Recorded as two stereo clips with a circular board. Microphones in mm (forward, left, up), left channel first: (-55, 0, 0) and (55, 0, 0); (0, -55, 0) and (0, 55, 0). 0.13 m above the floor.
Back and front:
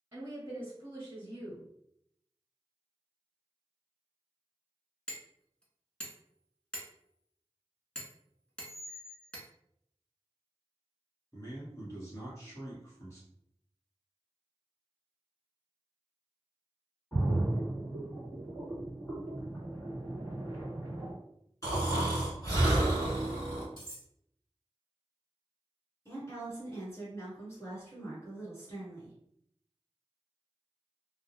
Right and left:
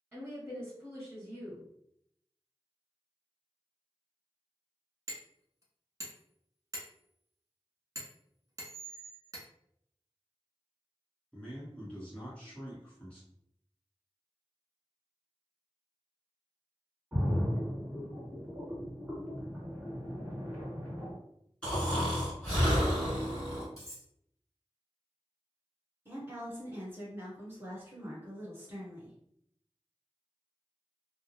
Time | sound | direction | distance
0.1 | a woman speaking | 40° left | 1.3 m
5.1 | hammering | 110° left | 0.8 m
8.6 | a squeak | 150° right | 1.6 m
11.3 | a man speaking | 160° right | 1.2 m
17.1 | a splash | 150° left | 1.7 m
21.6 | snoring | 165° right | 1.7 m
23.8 | cutlery clinking | 145° right | 1.6 m
26.1 | a woman speaking | 140° left | 1.4 m